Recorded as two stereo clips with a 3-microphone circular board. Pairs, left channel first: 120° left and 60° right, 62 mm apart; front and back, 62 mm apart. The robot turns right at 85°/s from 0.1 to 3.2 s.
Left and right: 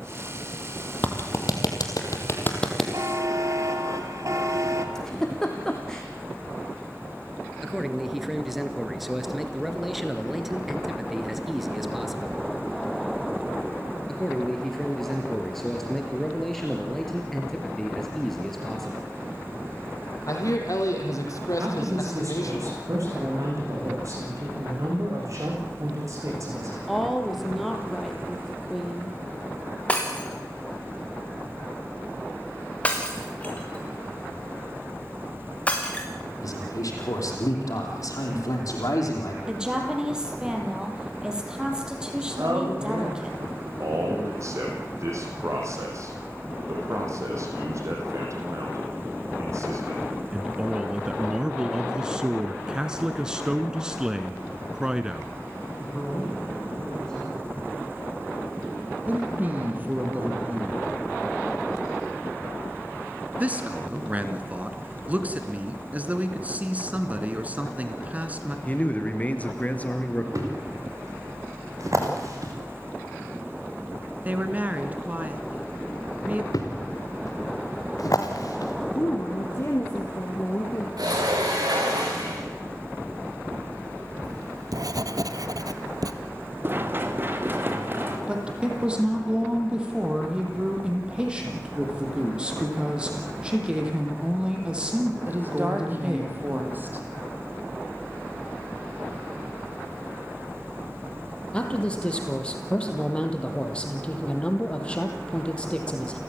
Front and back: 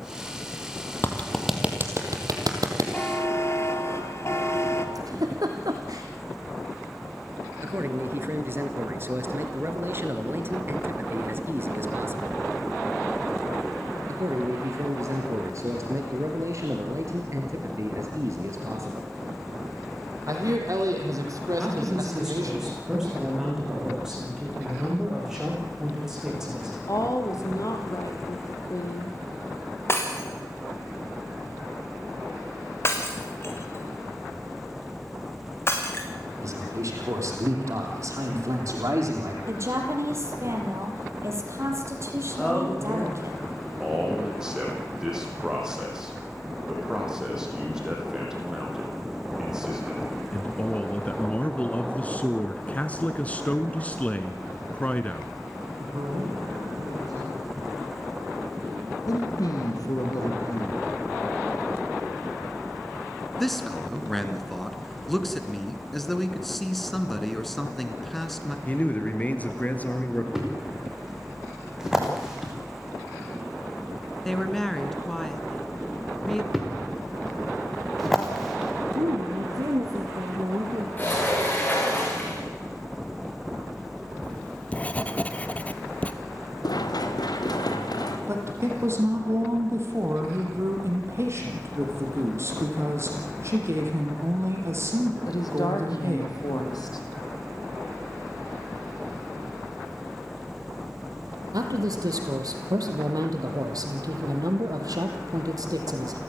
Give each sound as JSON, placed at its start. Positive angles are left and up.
{"t": 1.0, "sound": "a clap", "azimuth_deg": 55, "distance_m": 3.0}
{"t": 2.9, "sound": "a buzzer", "azimuth_deg": -60, "distance_m": 1.9}
{"t": 5.0, "sound": "a giggle", "azimuth_deg": -160, "distance_m": 2.5}
{"t": 7.6, "sound": "a man speaking", "azimuth_deg": -145, "distance_m": 2.0}
{"t": 14.1, "sound": "a man speaking", "azimuth_deg": -155, "distance_m": 2.5}
{"t": 20.3, "sound": "a man speaking", "azimuth_deg": 150, "distance_m": 4.0}
{"t": 21.6, "sound": "a man speaking", "azimuth_deg": -95, "distance_m": 8.0}
{"t": 26.9, "sound": "a woman speaking", "azimuth_deg": 30, "distance_m": 3.5}
{"t": 29.9, "sound": "breaking glass", "azimuth_deg": 50, "distance_m": 4.5}
{"t": 36.4, "sound": "a man speaking", "azimuth_deg": 145, "distance_m": 5.0}
{"t": 39.5, "sound": "a woman speaking", "azimuth_deg": -140, "distance_m": 4.0}
{"t": 42.4, "sound": "a woman speaking", "azimuth_deg": -80, "distance_m": 6.5}
{"t": 43.8, "sound": "a man speaking", "azimuth_deg": -100, "distance_m": 6.0}
{"t": 50.3, "sound": "a man speaking", "azimuth_deg": -5, "distance_m": 1.1}
{"t": 55.8, "sound": "a man speaking", "azimuth_deg": -160, "distance_m": 6.5}
{"t": 59.1, "sound": "a man speaking", "azimuth_deg": 0, "distance_m": 4.0}
{"t": 63.4, "sound": "a man speaking", "azimuth_deg": -85, "distance_m": 1.8}
{"t": 68.7, "sound": "a man speaking", "azimuth_deg": 60, "distance_m": 2.5}
{"t": 70.3, "sound": "a thud", "azimuth_deg": -95, "distance_m": 6.0}
{"t": 74.2, "sound": "a woman speaking", "azimuth_deg": -75, "distance_m": 1.6}
{"t": 76.5, "sound": "a thud", "azimuth_deg": 90, "distance_m": 3.5}
{"t": 79.0, "sound": "a woman speaking", "azimuth_deg": 170, "distance_m": 3.0}
{"t": 81.0, "sound": "a sliding door", "azimuth_deg": -65, "distance_m": 7.0}
{"t": 84.2, "sound": "writing", "azimuth_deg": -70, "distance_m": 1.1}
{"t": 86.6, "sound": "running footsteps", "azimuth_deg": -5, "distance_m": 2.0}
{"t": 88.3, "sound": "a woman speaking", "azimuth_deg": -135, "distance_m": 4.5}
{"t": 95.3, "sound": "a woman speaking", "azimuth_deg": 0, "distance_m": 4.0}
{"t": 101.5, "sound": "a man speaking", "azimuth_deg": -170, "distance_m": 3.5}